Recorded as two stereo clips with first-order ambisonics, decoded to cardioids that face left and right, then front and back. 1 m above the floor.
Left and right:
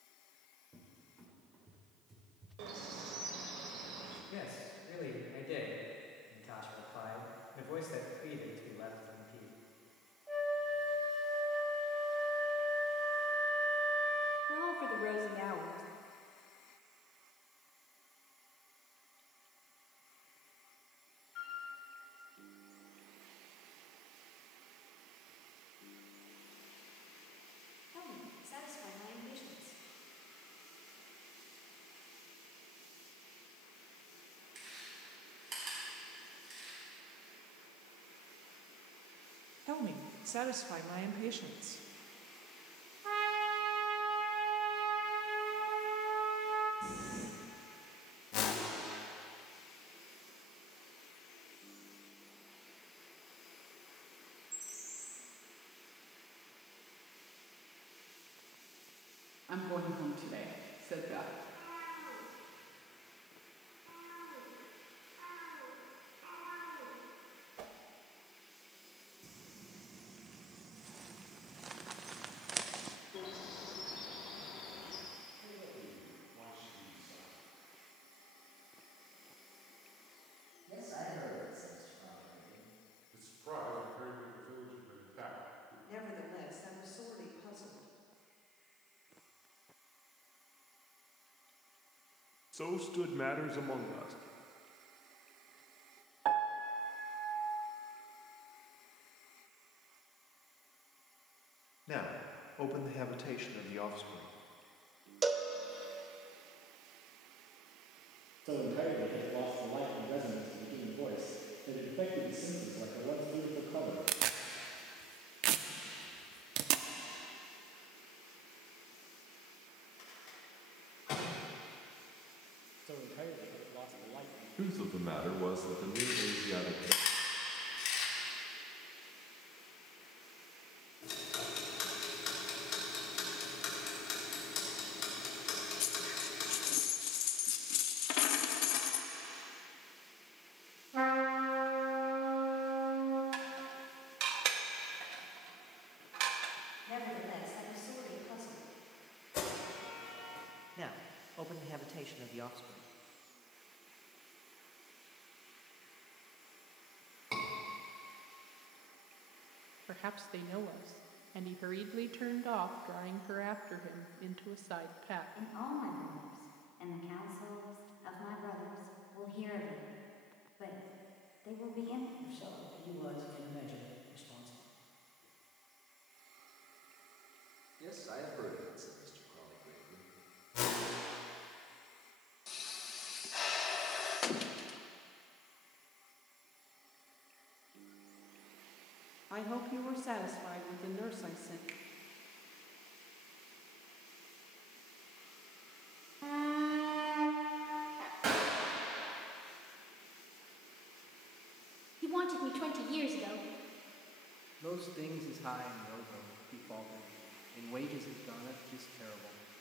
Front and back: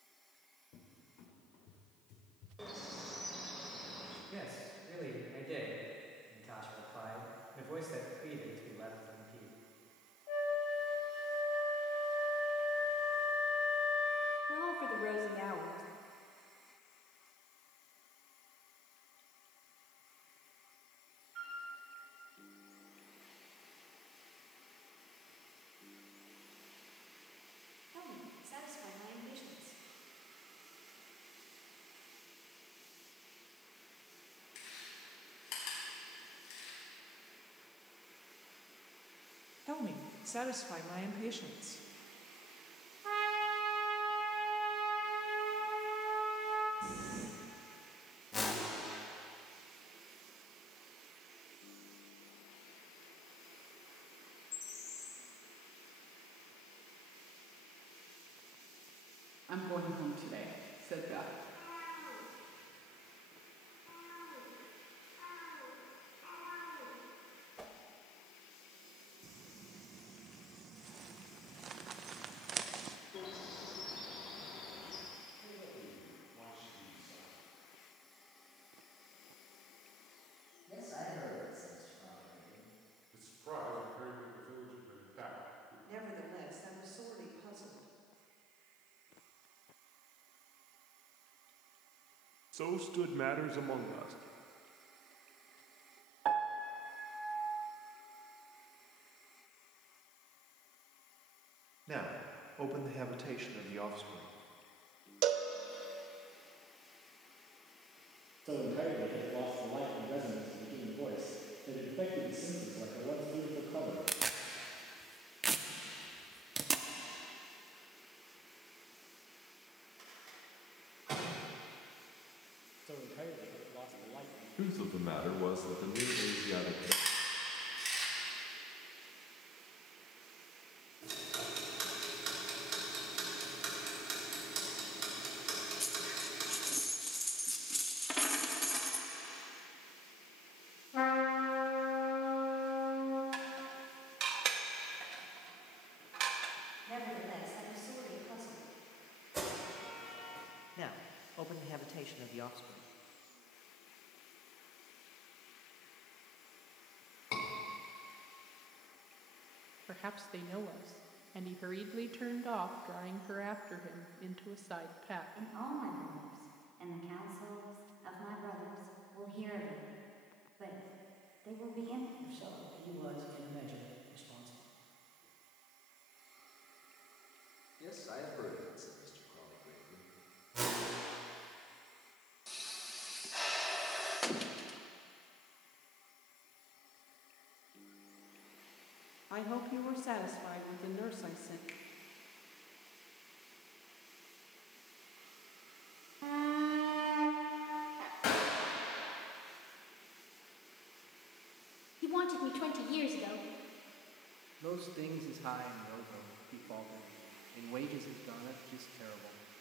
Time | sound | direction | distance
0.7 | a cupboard door | 20° right | 2.5 m
2.6 | a bird | 95° right | 2.5 m
4.3 | a man speaking | 100° left | 4 m
10.3 | a flute | 5° right | 2.5 m
14.5 | a woman speaking | 55° left | 1.6 m
21.4 | a flute | 125° left | 1.8 m
27.9 | a woman speaking | 140° left | 3 m
34.5 | chewing | 25° right | 4 m
39.7 | a woman speaking | 95° right | 1.1 m
43.0 | a trumpet | 130° right | 2 m
46.8 | crumpling | 155° right | 3.5 m
48.3 | a whoosh | 70° left | 1.9 m
54.5 | a bird | 15° right | 3 m
59.5 | a woman speaking | 140° right | 1.4 m
61.4 | a cat meowing | 80° right | 6.5 m
67.6 | a whoosh | 100° right | 1.1 m
69.2 | crumpling | 145° right | 0.6 m
73.1 | a bird | 45° left | 2.5 m
75.4 | a man speaking | 95° right | 4.5 m
80.7 | a man speaking | 85° right | 6.5 m
83.1 | a man speaking | 135° right | 3.5 m
85.9 | a woman speaking | 150° left | 3.5 m
92.5 | a man speaking | straight behind | 1.0 m
96.2 | a piano | 130° right | 1.3 m
101.9 | a man speaking | 115° left | 1.5 m
105.2 | a cowbell | 160° right | 1.1 m
108.5 | a man speaking | 110° right | 2.5 m
114.1 | tearing paper | 110° right | 0.7 m
120.0 | a rattle | 125° left | 5 m
122.9 | a man speaking | 100° right | 1.2 m
124.6 | a man speaking | 20° right | 1.4 m
126.0 | chewing | 105° left | 2.5 m
131.0 | ticking | 135° left | 3 m
135.8 | a dropped coin | 90° left | 0.9 m
140.9 | a trumpet | 45° right | 4.5 m
143.3 | dishes clattering | 130° right | 0.8 m
146.9 | a woman speaking | 100° left | 6 m
149.3 | an alarm | 105° left | 3.5 m
150.8 | a man speaking | 5° right | 0.9 m
157.3 | a scream | 20° right | 4 m
159.9 | a woman speaking | 105° right | 0.8 m
165.3 | a woman speaking | 120° left | 3 m
172.2 | a man speaking | 155° left | 4 m
177.8 | a man speaking | 45° right | 2.5 m
180.5 | a whoosh | 115° left | 3 m
182.5 | a pop | 80° left | 0.7 m
189.3 | a woman speaking | 5° left | 1.3 m
191.7 | a finger snap | 80° right | 1.0 m
196.2 | a shout | 160° right | 1.1 m
198.2 | a gunshot | 40° right | 5 m
202.0 | a woman speaking | 5° right | 1.6 m
204.6 | a man speaking | 170° right | 1.3 m